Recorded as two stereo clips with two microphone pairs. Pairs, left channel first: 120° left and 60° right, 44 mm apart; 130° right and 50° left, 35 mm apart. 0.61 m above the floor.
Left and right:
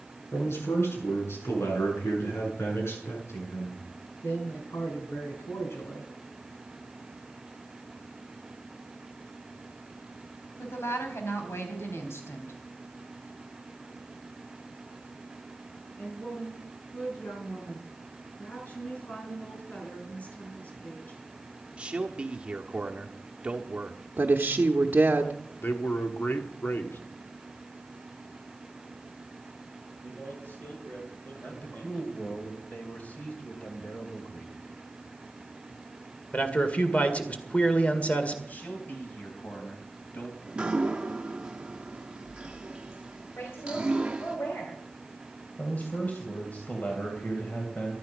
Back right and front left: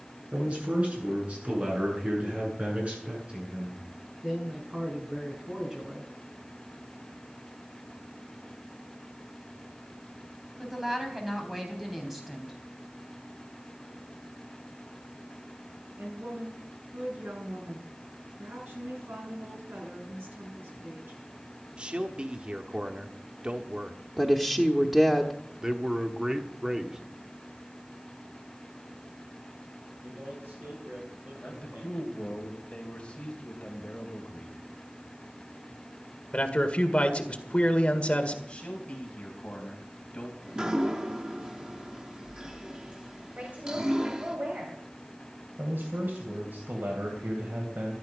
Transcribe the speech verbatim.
From his first words, the latter appeared to have been expecting him. Then they parted very cordially. But the latter had not waited an instant. And woman, good young woman, perhaps you may find a little feather in Miss Temple's cage. She'll be here, Coroner. Don't worry. But if she were dead... They were a great break. But after a few bites, it was queerly unsatisfying. She'll be here, Coroner. Don't worry. Right to know where? From his first words, the latter appeared to have been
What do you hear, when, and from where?
0.3 s a man speaking: 105° left, 8.5 m
4.2 s a man speaking: 125° left, 5 m
10.6 s a woman speaking: 135° left, 3.5 m
16.0 s a woman speaking: 65° left, 6.5 m
21.8 s a man speaking: straight ahead, 1.1 m
24.2 s a woman speaking: 25° right, 1.0 m
25.6 s a man speaking: 120° left, 1.5 m
30.0 s a man speaking: 75° left, 9 m
31.4 s a man speaking: 170° left, 3.5 m
36.3 s a man speaking: 175° left, 1.8 m
38.5 s a man speaking: 170° left, 4.5 m
40.4 s dripping: 5° right, 1.1 m
43.4 s a woman speaking: 95° left, 3.5 m
45.6 s a man speaking: 70° left, 2.5 m